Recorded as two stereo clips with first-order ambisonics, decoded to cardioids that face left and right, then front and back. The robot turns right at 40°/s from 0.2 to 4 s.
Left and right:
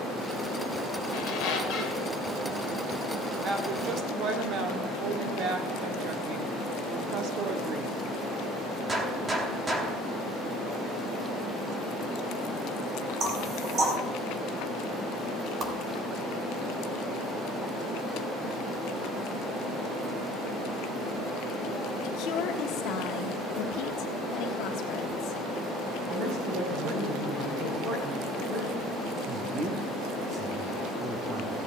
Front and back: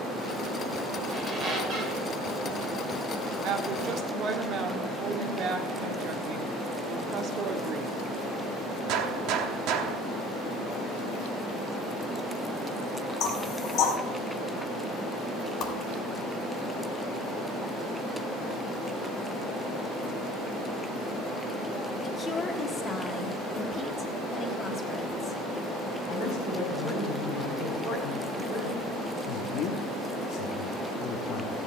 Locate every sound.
1.1 s a squeak: 105° left, 2 m; by 2.0 s 140° left, 2 m
3.4 s a woman speaking: 150° right, 1.4 m; by 8.0 s 130° right, 1.4 m
8.9 s a gunshot: 165° right, 1.0 m
13.2 s knocking: 40° right, 2 m
15.6 s a whoosh: 35° right, 1.4 m
22.0 s a woman speaking: 70° left, 1.4 m
26.1 s a woman speaking: 60° right, 6 m
29.3 s a man speaking: 30° right, 0.9 m